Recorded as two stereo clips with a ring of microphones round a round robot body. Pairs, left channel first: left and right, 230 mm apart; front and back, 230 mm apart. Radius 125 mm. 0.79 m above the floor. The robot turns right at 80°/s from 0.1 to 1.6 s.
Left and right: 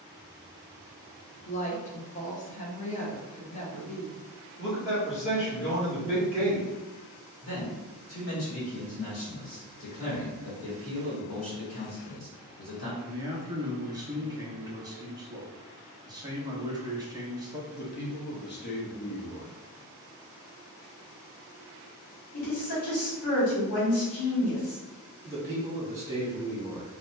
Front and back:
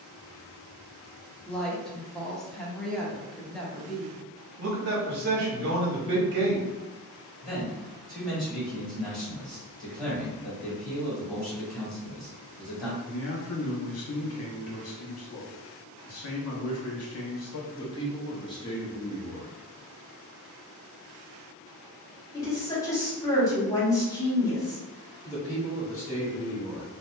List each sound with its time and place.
1.4 s a woman speaking: 75° left, 0.8 m; by 4.2 s 85° left, 0.8 m
4.6 s a man speaking: 150° left, 1.0 m
7.4 s a man speaking: 90° left, 1.8 m
13.0 s a man speaking: 15° right, 0.9 m
17.7 s a man speaking: 65° left, 0.9 m
22.3 s a woman speaking: 75° left, 1.5 m
25.2 s a man speaking: 15° right, 1.6 m